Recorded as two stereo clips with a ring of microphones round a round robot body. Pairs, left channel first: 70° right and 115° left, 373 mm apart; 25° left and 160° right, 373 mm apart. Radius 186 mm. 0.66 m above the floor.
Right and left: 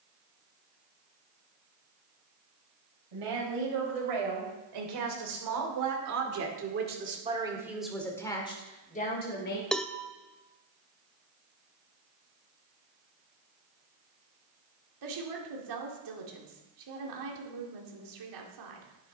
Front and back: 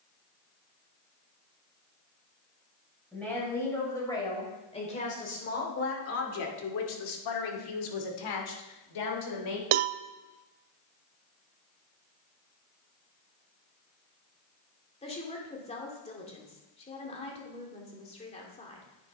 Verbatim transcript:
The man leaned over the rail and cast a small black object to which the sputtering fuse was attached down to the main... Though she worked with zealous diligence, she had an eye to the movements in the street outside.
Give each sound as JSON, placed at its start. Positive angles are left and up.
{"t": 3.1, "sound": "a woman speaking", "azimuth_deg": 110, "distance_m": 4.0}
{"t": 9.7, "sound": "a cowbell", "azimuth_deg": -155, "distance_m": 0.5}
{"t": 15.0, "sound": "a woman speaking", "azimuth_deg": 95, "distance_m": 2.0}